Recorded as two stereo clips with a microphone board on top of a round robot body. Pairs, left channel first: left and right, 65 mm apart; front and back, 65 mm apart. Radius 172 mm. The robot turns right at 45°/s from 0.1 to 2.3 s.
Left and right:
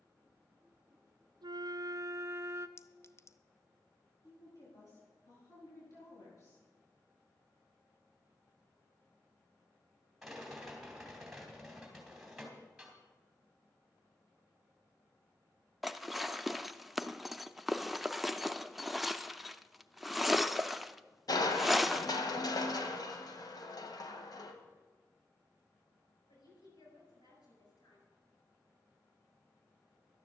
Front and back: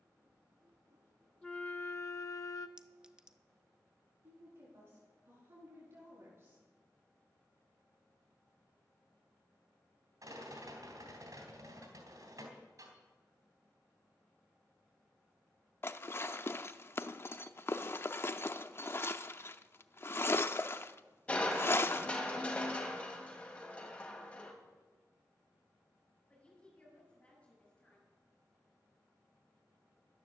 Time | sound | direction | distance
1.4 | a flute | 75° right | 0.6 m
2.8 | a clink | 110° left | 0.8 m
4.2 | a woman speaking | 130° left | 8 m
10.2 | a rattle | straight behind | 2.5 m
15.8 | dishes clattering | 5° right | 0.7 m
21.3 | crushing | 70° left | 1.6 m
26.3 | a woman speaking | 75° left | 7 m